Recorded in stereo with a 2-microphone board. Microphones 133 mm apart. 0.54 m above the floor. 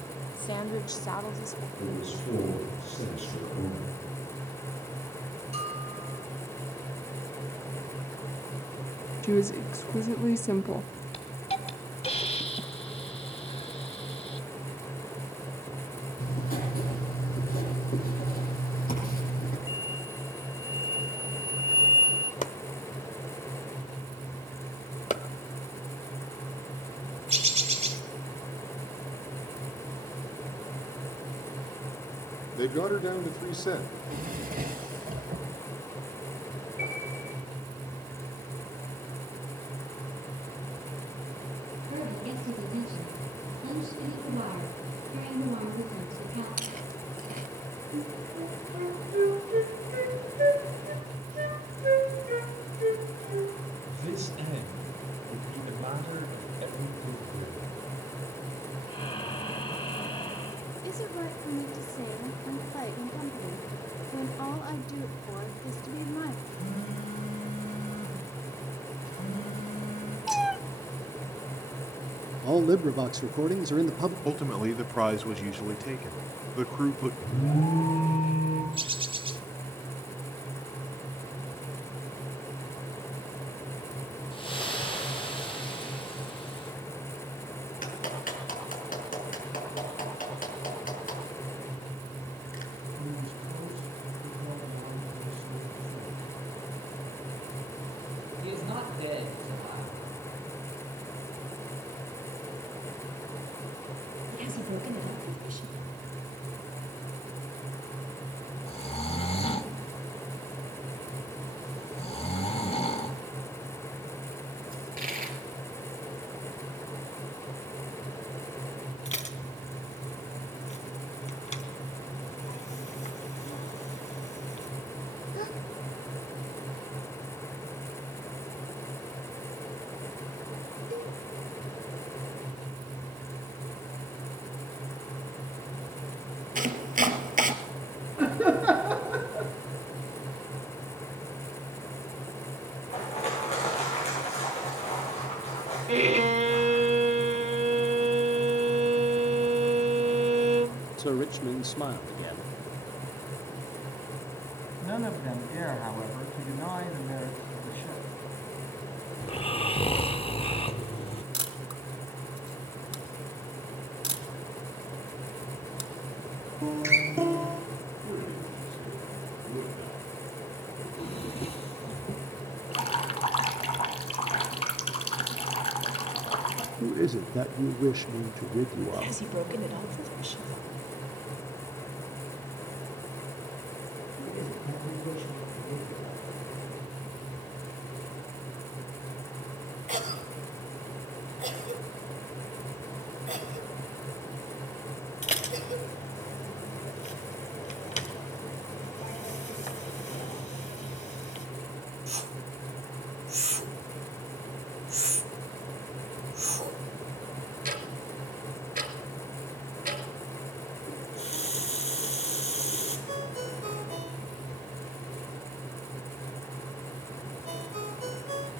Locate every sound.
0.4 s a woman speaking: 35° left (ahead or behind), 0.7 m; by 1.7 s 15° left (ahead or behind), 1.0 m
1.8 s a man speaking: 55° left (ahead or behind), 9 m
5.5 s a bell: 45° right (ahead or behind), 1.2 m
9.2 s a woman speaking: 20° left (ahead or behind), 0.6 m
11.1 s a hiss: 45° left (ahead or behind), 1.3 m
16.2 s writing: 90° left, 9 m
19.7 s an explosion: 25° left (ahead or behind), 0.9 m
22.4 s chopping: 65° left (ahead or behind), 1.1 m
27.3 s a bird: 50° right (ahead or behind), 3.5 m
32.5 s a man speaking: 30° left (ahead or behind), 1.4 m
33.9 s a drawer: 80° right, 1.3 m
36.8 s a piano: 70° left (ahead or behind), 10 m
41.9 s a woman speaking: 55° right (ahead or behind), 5 m
46.6 s chewing: 70° right (ahead or behind), 1.4 m
47.9 s a flute: 85° right, 5 m
53.9 s a man speaking: 55° right (ahead or behind), 3 m
58.9 s breathing: 40° left (ahead or behind), 4 m
60.8 s a woman speaking: 25° left (ahead or behind), 1.6 m
66.5 s a phone buzzing: 65° left (ahead or behind), 6.5 m
70.3 s a cat meowing: centre (ahead or behind), 0.6 m
72.4 s a man speaking: 30° right (ahead or behind), 0.8 m
74.2 s a man speaking: centre (ahead or behind), 0.8 m
77.2 s an alarm: 55° left (ahead or behind), 5.5 m
78.7 s a bird: 40° right (ahead or behind), 1.0 m
84.3 s a splash: 40° left (ahead or behind), 7.5 m
87.8 s a clap: 75° left (ahead or behind), 5.5 m
93.0 s a man speaking: 45° right (ahead or behind), 4 m
98.4 s a man speaking: 45° right (ahead or behind), 8.5 m
104.3 s a woman speaking: 80° right, 7 m
108.7 s snoring: 45° left (ahead or behind), 1.4 m
114.7 s a dropped coin: 90° right, 4.5 m
119.0 s dishes clattering: 55° left (ahead or behind), 3 m
125.3 s a gasp: 75° left (ahead or behind), 1.0 m
130.9 s a cowbell: 85° right, 6.5 m
136.6 s chopping: 75° right (ahead or behind), 2.5 m
138.2 s laughter: 10° right (ahead or behind), 0.9 m
142.9 s crushing: 50° left (ahead or behind), 8 m
145.9 s a violin: 50° right (ahead or behind), 0.7 m
151.0 s a man speaking: 30° left (ahead or behind), 0.7 m
154.8 s a man speaking: 15° left (ahead or behind), 3 m
159.2 s snoring: 45° left (ahead or behind), 0.8 m
161.3 s a camera shutter: 40° right (ahead or behind), 2.5 m
166.6 s a guitar: 20° right (ahead or behind), 3.5 m
168.0 s a man speaking: 30° right (ahead or behind), 10 m
170.8 s a drawer: 45° left (ahead or behind), 2 m
172.7 s dripping: 45° left (ahead or behind), 2.0 m
176.8 s a man speaking: 30° right (ahead or behind), 0.7 m
178.9 s a woman speaking: 55° right (ahead or behind), 2.5 m
184.2 s a man speaking: 65° left (ahead or behind), 9.5 m
189.9 s a cough: 60° right (ahead or behind), 3.5 m
195.2 s dishes clattering: 60° left (ahead or behind), 2.5 m
202.1 s a whoosh: 50° right (ahead or behind), 1.1 m
207.7 s ticking: 85° right, 2.5 m
210.9 s a running tap: 50° left (ahead or behind), 4 m
213.1 s a ringtone: 50° right (ahead or behind), 1.8 m